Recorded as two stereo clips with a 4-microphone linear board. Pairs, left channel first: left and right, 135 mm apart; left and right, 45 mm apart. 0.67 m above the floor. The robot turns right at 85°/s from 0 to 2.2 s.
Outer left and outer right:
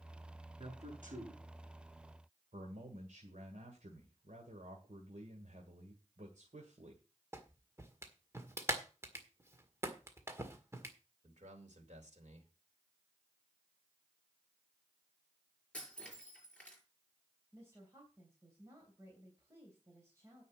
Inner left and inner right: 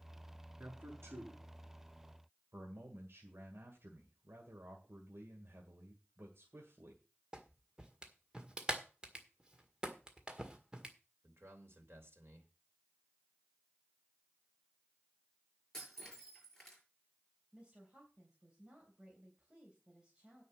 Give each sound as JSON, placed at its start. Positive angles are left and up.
{"t": 0.6, "sound": "a man speaking", "azimuth_deg": -135, "distance_m": 7.5}
{"t": 2.5, "sound": "a man speaking", "side_deg": -75, "distance_m": 2.0}
{"t": 7.3, "sound": "a clap", "side_deg": -20, "distance_m": 1.8}
{"t": 11.2, "sound": "a man speaking", "side_deg": -70, "distance_m": 3.0}
{"t": 15.7, "sound": "breaking glass", "side_deg": 10, "distance_m": 7.0}
{"t": 17.5, "sound": "a woman speaking", "side_deg": -20, "distance_m": 3.0}